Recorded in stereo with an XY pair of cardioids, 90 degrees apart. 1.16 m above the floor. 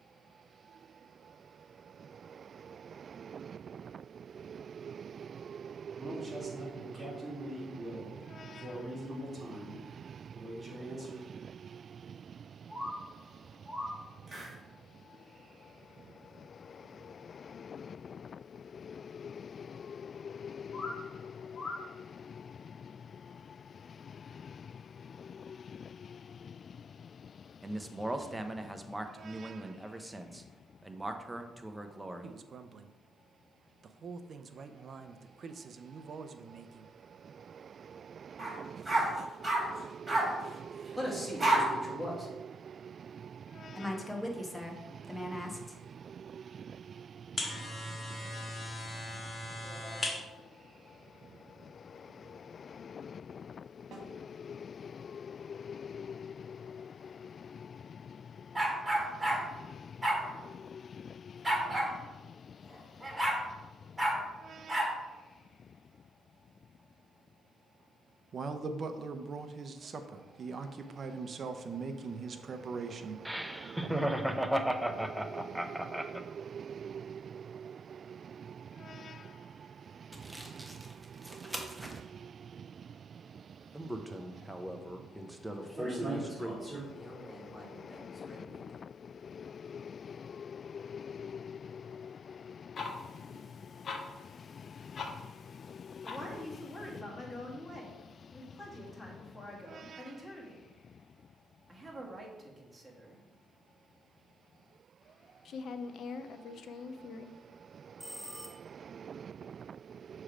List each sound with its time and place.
6.0 s a man speaking: 25° right, 3 m
12.7 s a bird: straight ahead, 3 m
14.3 s a hiss: 30° right, 3 m
20.7 s a bird: 65° left, 1.2 m
27.6 s a man speaking: 15° right, 0.7 m
32.2 s a man speaking: 50° right, 0.5 m
38.4 s a dog barking: 15° right, 2.5 m
41.0 s a man speaking: 10° left, 2.5 m
43.7 s a woman speaking: 10° left, 1.2 m
47.4 s a buzzer: 30° left, 1.2 m
53.9 s a snare drum: 70° right, 1.5 m
58.5 s a dog barking: 15° right, 1.6 m
68.3 s a man speaking: 50° right, 0.7 m
73.2 s laughter: 5° right, 0.6 m
80.1 s sawing: 10° right, 1.0 m
83.7 s a man speaking: 5° right, 0.8 m
85.6 s a man speaking: 15° right, 3 m
86.9 s a man speaking: 10° left, 2.5 m
92.8 s ticking: 55° left, 0.7 m
96.0 s a woman speaking: 10° left, 2 m
101.7 s a man speaking: 25° right, 1.8 m
105.5 s a woman speaking: 65° left, 0.5 m
108.0 s a bell: 5° right, 0.9 m